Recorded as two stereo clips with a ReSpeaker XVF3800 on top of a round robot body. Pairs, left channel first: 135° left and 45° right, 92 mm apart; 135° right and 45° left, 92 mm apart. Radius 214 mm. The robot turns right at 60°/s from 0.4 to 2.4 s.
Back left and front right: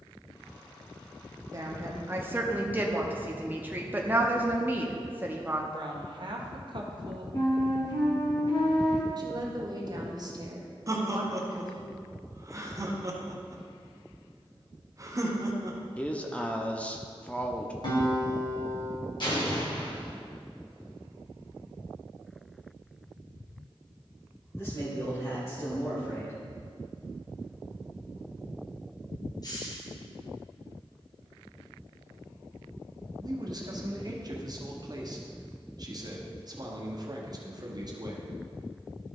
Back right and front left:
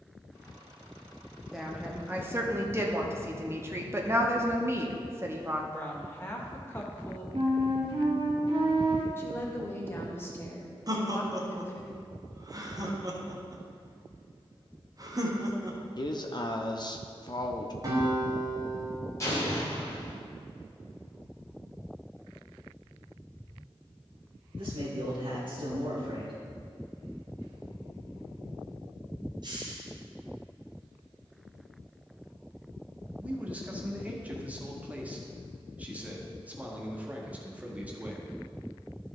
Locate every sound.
1.5 s a woman speaking: 45° right, 1.2 m; by 5.6 s 10° left, 1.2 m
5.7 s a woman speaking: 70° right, 1.7 m
7.3 s a flute: 80° left, 2 m
9.2 s a woman speaking: 75° right, 1.8 m
10.9 s laughter: 5° left, 1.7 m
16.0 s a man speaking: 150° right, 1.0 m
17.8 s a guitar: 100° left, 2.5 m
19.2 s an explosion: 170° left, 3 m
24.6 s a man speaking: 75° left, 2 m
29.4 s a hiss: 85° left, 1.8 m
33.2 s a man speaking: 25° right, 1.8 m